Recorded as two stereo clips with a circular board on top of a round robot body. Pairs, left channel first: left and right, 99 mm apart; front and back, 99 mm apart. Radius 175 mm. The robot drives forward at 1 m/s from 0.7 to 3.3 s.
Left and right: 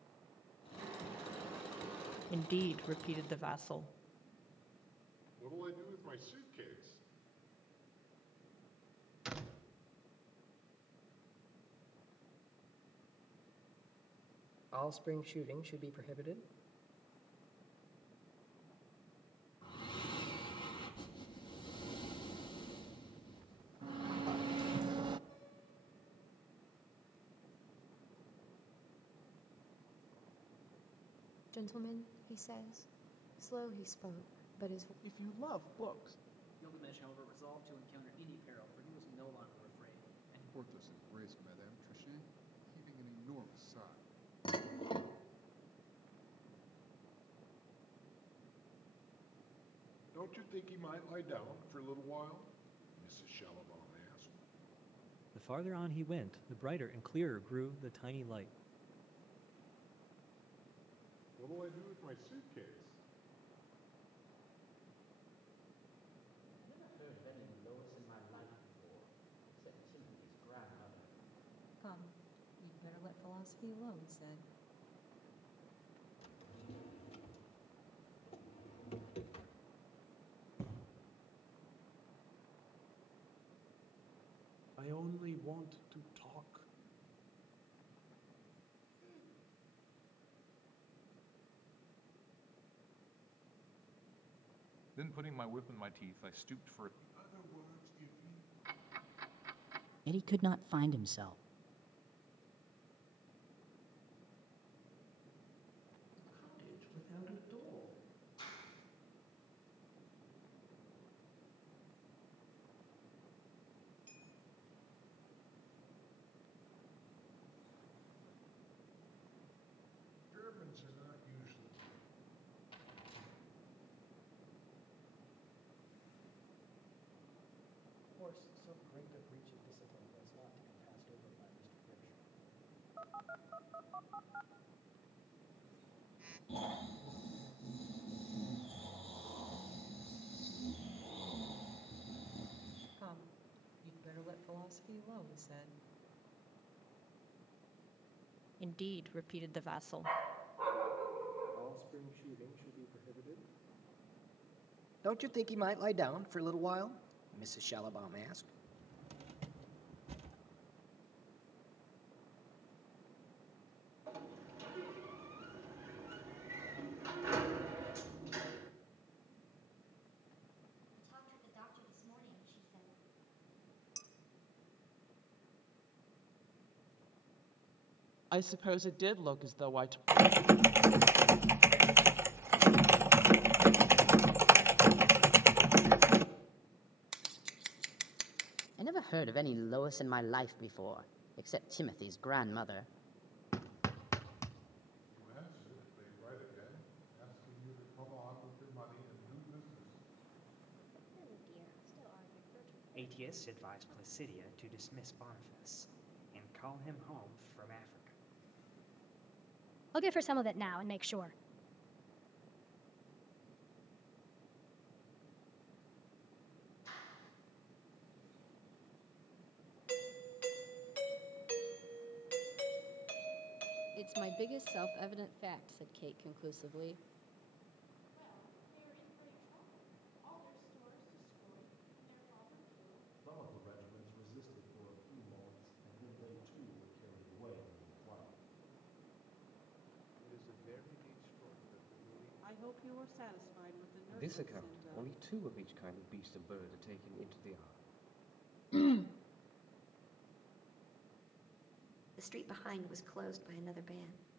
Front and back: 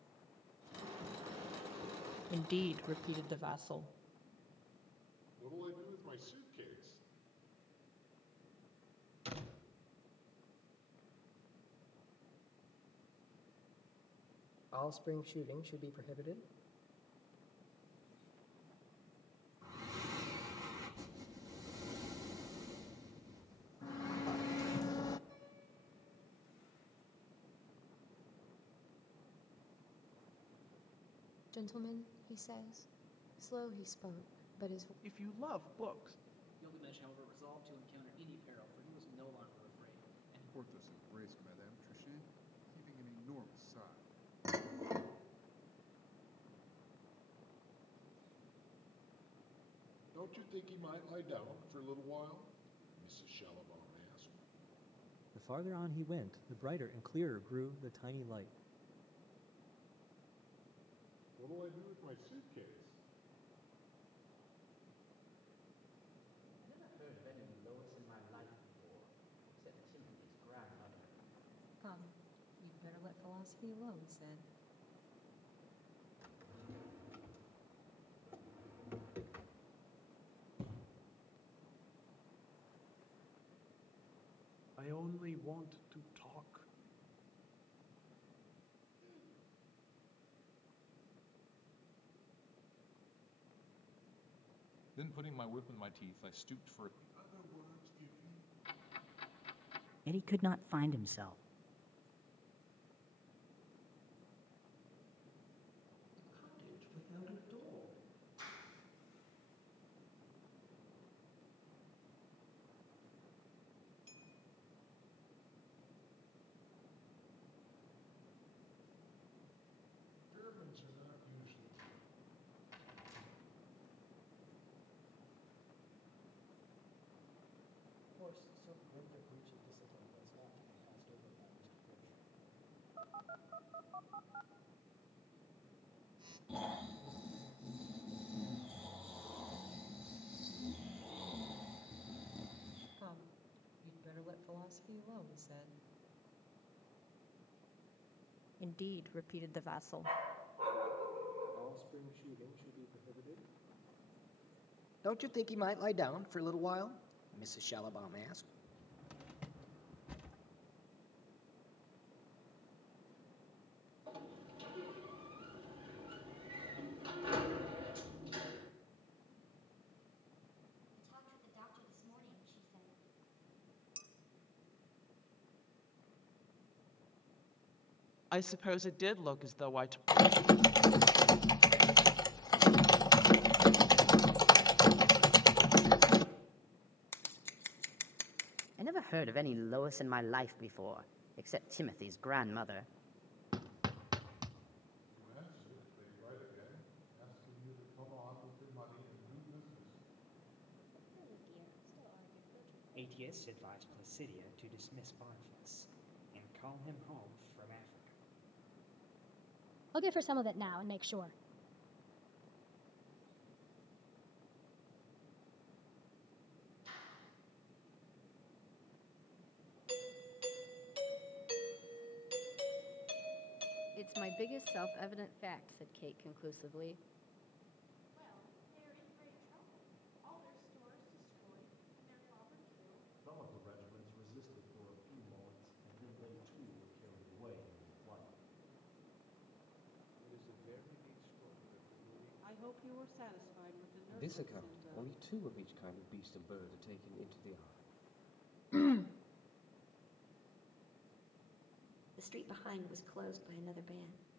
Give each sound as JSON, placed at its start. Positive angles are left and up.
{"t": 0.8, "sound": "boiling", "azimuth_deg": -155, "distance_m": 3.5}
{"t": 2.3, "sound": "a woman speaking", "azimuth_deg": 35, "distance_m": 0.8}
{"t": 5.4, "sound": "a man speaking", "azimuth_deg": -165, "distance_m": 4.0}
{"t": 9.2, "sound": "a door slam", "azimuth_deg": -175, "distance_m": 1.8}
{"t": 14.7, "sound": "a man speaking", "azimuth_deg": -10, "distance_m": 1.2}
{"t": 19.6, "sound": "breathing", "azimuth_deg": 125, "distance_m": 3.0}
{"t": 23.8, "sound": "a sliding door", "azimuth_deg": -50, "distance_m": 0.7}
{"t": 25.3, "sound": "a piano", "azimuth_deg": 130, "distance_m": 6.0}
{"t": 31.5, "sound": "a woman speaking", "azimuth_deg": 40, "distance_m": 1.1}
{"t": 35.0, "sound": "a woman speaking", "azimuth_deg": 100, "distance_m": 1.2}
{"t": 36.6, "sound": "a man speaking", "azimuth_deg": 155, "distance_m": 2.5}
{"t": 40.5, "sound": "a man speaking", "azimuth_deg": -130, "distance_m": 1.5}
{"t": 44.5, "sound": "dishes clattering", "azimuth_deg": 120, "distance_m": 1.4}
{"t": 50.1, "sound": "a man speaking", "azimuth_deg": 160, "distance_m": 2.5}
{"t": 55.4, "sound": "a man speaking", "azimuth_deg": -170, "distance_m": 0.6}
{"t": 61.4, "sound": "a man speaking", "azimuth_deg": 180, "distance_m": 2.0}
{"t": 66.6, "sound": "a woman speaking", "azimuth_deg": 135, "distance_m": 4.0}
{"t": 71.8, "sound": "a woman speaking", "azimuth_deg": 135, "distance_m": 2.5}
{"t": 76.2, "sound": "a drawer", "azimuth_deg": 110, "distance_m": 0.8}
{"t": 80.6, "sound": "an explosion", "azimuth_deg": 155, "distance_m": 5.5}
{"t": 84.8, "sound": "a man speaking", "azimuth_deg": -105, "distance_m": 1.3}
{"t": 89.0, "sound": "throat clearing", "azimuth_deg": 165, "distance_m": 4.0}
{"t": 95.0, "sound": "a man speaking", "azimuth_deg": -20, "distance_m": 1.1}
{"t": 97.0, "sound": "a man speaking", "azimuth_deg": 155, "distance_m": 7.0}
{"t": 98.7, "sound": "ticking", "azimuth_deg": -30, "distance_m": 0.7}
{"t": 100.1, "sound": "a man speaking", "azimuth_deg": -115, "distance_m": 0.6}
{"t": 106.2, "sound": "a woman speaking", "azimuth_deg": 160, "distance_m": 9.0}
{"t": 108.4, "sound": "a clap", "azimuth_deg": 135, "distance_m": 8.0}
{"t": 114.1, "sound": "a clink", "azimuth_deg": -165, "distance_m": 4.5}
{"t": 120.3, "sound": "a man speaking", "azimuth_deg": -155, "distance_m": 5.5}
{"t": 121.7, "sound": "a cupboard door", "azimuth_deg": 125, "distance_m": 6.0}
{"t": 128.2, "sound": "a man speaking", "azimuth_deg": 170, "distance_m": 5.5}
{"t": 133.0, "sound": "a phone buzzing", "azimuth_deg": -160, "distance_m": 1.0}
{"t": 136.5, "sound": "snoring", "azimuth_deg": 100, "distance_m": 7.0}
{"t": 143.0, "sound": "a woman speaking", "azimuth_deg": -135, "distance_m": 2.5}
{"t": 148.6, "sound": "a woman speaking", "azimuth_deg": 5, "distance_m": 0.6}
{"t": 150.0, "sound": "a dog barking", "azimuth_deg": -170, "distance_m": 3.5}
{"t": 151.5, "sound": "a man speaking", "azimuth_deg": -155, "distance_m": 2.5}
{"t": 155.0, "sound": "a man speaking", "azimuth_deg": -45, "distance_m": 1.0}
{"t": 158.7, "sound": "a cupboard door", "azimuth_deg": -100, "distance_m": 1.0}
{"t": 164.1, "sound": "a sliding door", "azimuth_deg": -150, "distance_m": 2.5}
{"t": 170.9, "sound": "a woman speaking", "azimuth_deg": 160, "distance_m": 8.0}
{"t": 174.0, "sound": "dishes clattering", "azimuth_deg": 145, "distance_m": 1.4}
{"t": 178.3, "sound": "a woman speaking", "azimuth_deg": -80, "distance_m": 0.6}
{"t": 180.1, "sound": "typing on a keyboard", "azimuth_deg": -35, "distance_m": 0.5}
{"t": 187.1, "sound": "scissors", "azimuth_deg": -15, "distance_m": 1.0}
{"t": 188.8, "sound": "a woman speaking", "azimuth_deg": 125, "distance_m": 0.7}
{"t": 193.5, "sound": "hammering", "azimuth_deg": 145, "distance_m": 1.2}
{"t": 194.9, "sound": "a man speaking", "azimuth_deg": 155, "distance_m": 5.0}
{"t": 200.9, "sound": "a woman speaking", "azimuth_deg": -175, "distance_m": 3.5}
{"t": 202.9, "sound": "a man speaking", "azimuth_deg": 175, "distance_m": 2.0}
{"t": 209.9, "sound": "a woman speaking", "azimuth_deg": 175, "distance_m": 0.6}
{"t": 216.8, "sound": "a clap", "azimuth_deg": 155, "distance_m": 9.0}
{"t": 219.9, "sound": "a doorbell", "azimuth_deg": 165, "distance_m": 4.5}
{"t": 224.0, "sound": "a woman speaking", "azimuth_deg": -75, "distance_m": 0.6}
{"t": 228.1, "sound": "a woman speaking", "azimuth_deg": 130, "distance_m": 8.5}
{"t": 233.2, "sound": "a man speaking", "azimuth_deg": 135, "distance_m": 5.5}
{"t": 240.2, "sound": "a man speaking", "azimuth_deg": 165, "distance_m": 4.5}
{"t": 242.4, "sound": "a woman speaking", "azimuth_deg": -155, "distance_m": 2.0}
{"t": 244.1, "sound": "a man speaking", "azimuth_deg": -30, "distance_m": 1.3}
{"t": 248.7, "sound": "throat clearing", "azimuth_deg": 70, "distance_m": 0.7}
{"t": 252.2, "sound": "a woman speaking", "azimuth_deg": 180, "distance_m": 2.5}